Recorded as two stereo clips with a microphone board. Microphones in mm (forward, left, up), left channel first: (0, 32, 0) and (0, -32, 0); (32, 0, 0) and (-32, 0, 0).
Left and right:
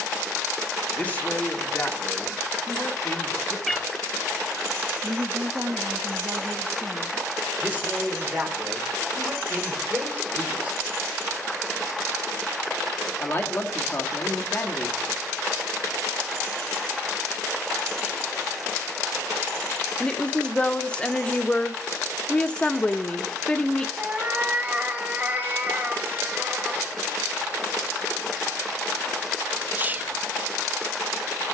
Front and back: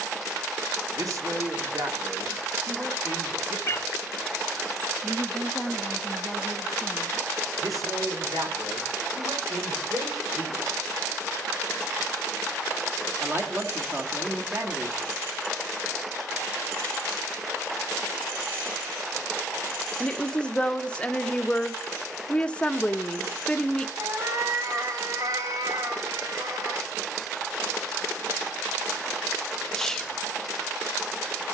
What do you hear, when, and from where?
0.9 s a man speaking: 155° left, 1.8 m
3.7 s a cat meowing: 10° left, 0.6 m
5.0 s a woman speaking: 100° right, 0.9 m
7.6 s a man speaking: 160° right, 3 m
13.2 s a man speaking: 140° left, 1.9 m
20.0 s a woman speaking: 45° left, 0.7 m
24.0 s a cat meowing: 150° right, 1.5 m
29.8 s whispering: 75° right, 0.5 m